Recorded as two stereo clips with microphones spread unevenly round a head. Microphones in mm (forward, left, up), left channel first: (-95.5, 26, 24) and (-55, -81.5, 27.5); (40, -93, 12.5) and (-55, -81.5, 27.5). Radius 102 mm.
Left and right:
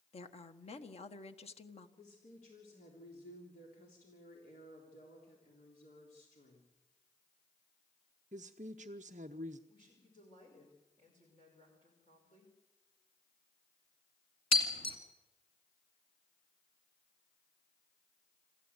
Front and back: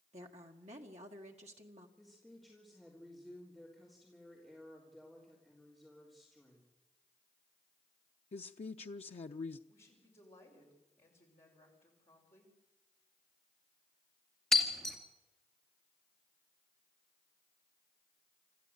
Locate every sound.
0.1 s a woman speaking: 140° left, 1.5 m
2.0 s a woman speaking: 80° left, 3.5 m
8.3 s a woman speaking: 15° right, 0.6 m
9.7 s a woman speaking: 45° left, 6 m
14.5 s breaking glass: 85° left, 1.9 m